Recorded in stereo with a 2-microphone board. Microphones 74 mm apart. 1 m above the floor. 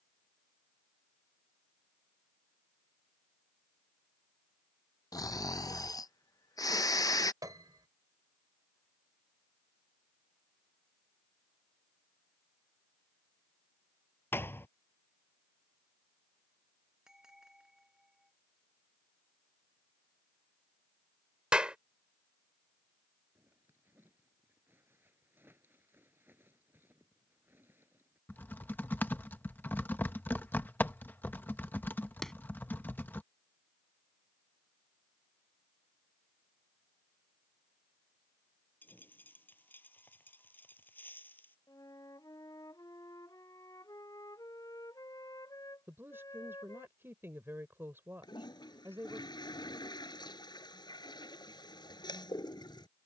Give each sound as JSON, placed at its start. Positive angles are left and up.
{"t": 5.1, "sound": "snoring", "side_deg": 55}
{"t": 7.4, "sound": "a piano", "side_deg": -55}
{"t": 14.3, "sound": "a thud", "side_deg": 30}
{"t": 17.1, "sound": "a bell", "side_deg": -10}
{"t": 21.5, "sound": "a clap", "side_deg": -15}
{"t": 23.4, "sound": "a zipper", "side_deg": -30}
{"t": 28.3, "sound": "typing on a keyboard", "side_deg": 25}
{"t": 32.2, "sound": "a clap", "side_deg": 5}
{"t": 38.8, "sound": "a dropped coin", "side_deg": 25}
{"t": 41.7, "sound": "a flute", "side_deg": 55}
{"t": 45.9, "sound": "a woman speaking", "side_deg": -30}
{"t": 48.2, "sound": "a toilet flushing", "side_deg": 75}